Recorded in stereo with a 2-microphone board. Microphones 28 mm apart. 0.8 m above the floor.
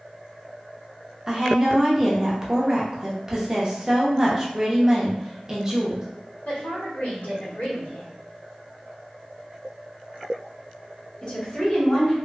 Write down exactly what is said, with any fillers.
I had no idea that poor Ratcliffe possessed so much ready money and jewels. But Farmer Green didn't agree with him. It took three and one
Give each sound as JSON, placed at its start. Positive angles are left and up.
{"t": 1.3, "sound": "a woman speaking", "side_deg": -25, "distance_m": 0.8}
{"t": 6.5, "sound": "a woman speaking", "side_deg": 70, "distance_m": 1.7}
{"t": 11.2, "sound": "a woman speaking", "side_deg": 30, "distance_m": 1.4}